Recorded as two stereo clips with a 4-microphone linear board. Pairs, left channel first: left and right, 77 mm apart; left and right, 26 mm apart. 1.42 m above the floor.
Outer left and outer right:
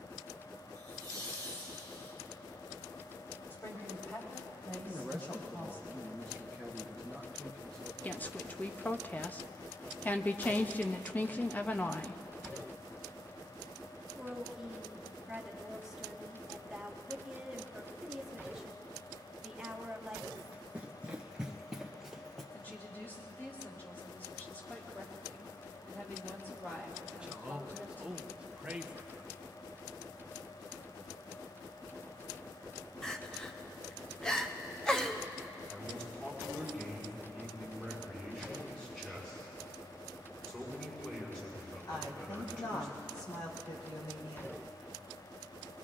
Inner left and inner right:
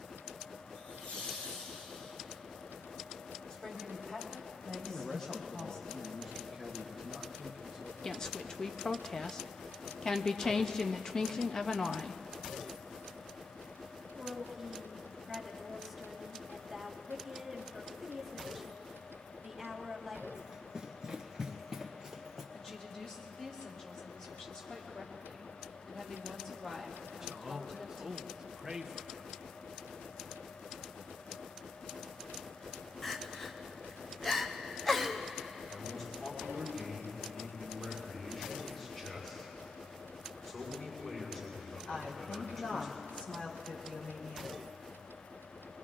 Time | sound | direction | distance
0.8 | laughter | 60° left (ahead or behind) | 3.5 m
3.5 | a woman speaking | 40° left (ahead or behind) | 3.5 m
4.8 | a man speaking | 10° left (ahead or behind) | 1.1 m
8.0 | a woman speaking | 25° left (ahead or behind) | 0.6 m
14.2 | a woman speaking | 5° right (ahead or behind) | 1.6 m
20.4 | running footsteps | 25° right (ahead or behind) | 1.5 m
22.5 | a woman speaking | 25° left (ahead or behind) | 2.5 m
27.2 | a man speaking | 15° right (ahead or behind) | 0.9 m
33.0 | crying | 10° left (ahead or behind) | 0.7 m
35.7 | a man speaking | 25° left (ahead or behind) | 5 m
41.9 | a woman speaking | 75° left (ahead or behind) | 4.5 m